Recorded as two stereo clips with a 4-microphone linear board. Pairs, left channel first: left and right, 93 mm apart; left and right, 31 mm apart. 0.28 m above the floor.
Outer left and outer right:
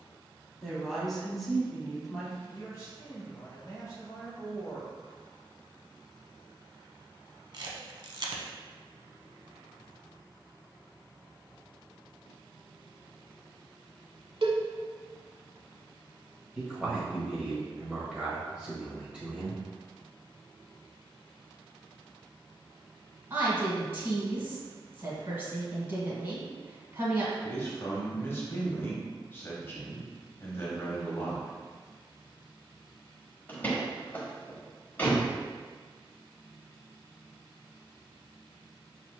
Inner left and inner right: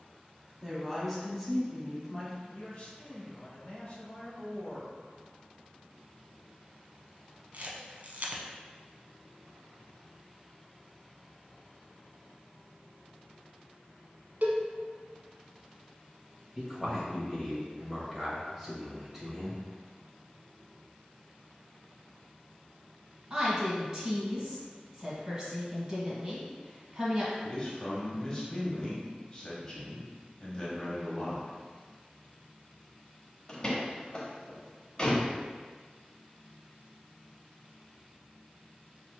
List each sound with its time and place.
0.6 s a woman speaking: centre (ahead or behind), 1.7 m
2.5 s a man speaking: 40° left (ahead or behind), 1.3 m
7.5 s a camera shutter: 55° right (ahead or behind), 0.7 m
14.4 s a cowbell: 70° right (ahead or behind), 0.7 m
16.6 s a man speaking: 10° right (ahead or behind), 0.9 m
23.3 s a woman speaking: 25° right (ahead or behind), 1.9 m
27.4 s a man speaking: 25° left (ahead or behind), 1.2 m
33.5 s a door slam: 20° left (ahead or behind), 1.1 m